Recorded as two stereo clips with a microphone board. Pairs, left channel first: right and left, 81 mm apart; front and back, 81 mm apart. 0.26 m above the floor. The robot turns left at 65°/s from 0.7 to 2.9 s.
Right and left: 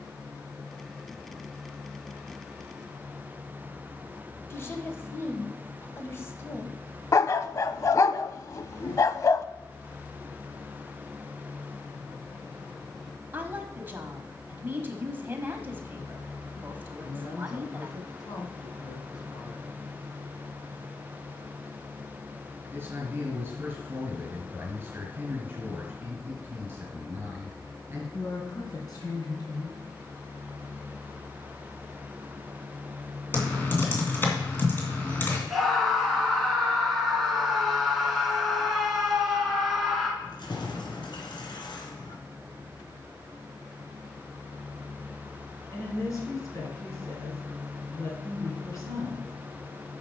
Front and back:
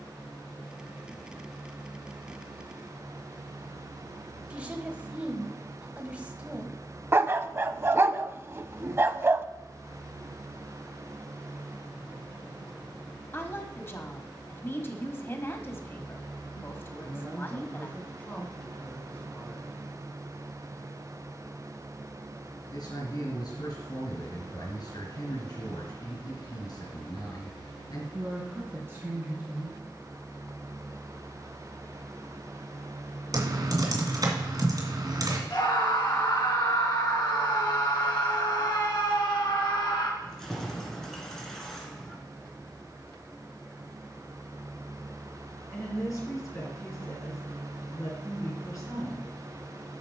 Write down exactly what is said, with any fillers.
You should have seen, understood. I like the job. Need to use him and his paper, both to earn some money that I can call. This idea was first formulated by Mister Henry George in fifteen seventy-nine, and you are a perfect stranger to me. And in this respect, he says, let them be for some.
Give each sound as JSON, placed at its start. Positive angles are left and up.
{"t": 4.5, "sound": "a woman speaking", "azimuth_deg": -115, "distance_m": 1.2}
{"t": 7.1, "sound": "a dog barking", "azimuth_deg": -130, "distance_m": 0.5}
{"t": 13.3, "sound": "a woman speaking", "azimuth_deg": 40, "distance_m": 1.3}
{"t": 17.0, "sound": "a man speaking", "azimuth_deg": -65, "distance_m": 2.5}
{"t": 22.7, "sound": "a man speaking", "azimuth_deg": 25, "distance_m": 4.0}
{"t": 28.1, "sound": "a woman speaking", "azimuth_deg": -125, "distance_m": 2.5}
{"t": 33.3, "sound": "typing on a keyboard", "azimuth_deg": -150, "distance_m": 2.5}
{"t": 35.5, "sound": "a scream", "azimuth_deg": 0, "distance_m": 3.5}
{"t": 40.2, "sound": "keys jangling", "azimuth_deg": -85, "distance_m": 2.0}
{"t": 45.7, "sound": "a woman speaking", "azimuth_deg": -45, "distance_m": 4.0}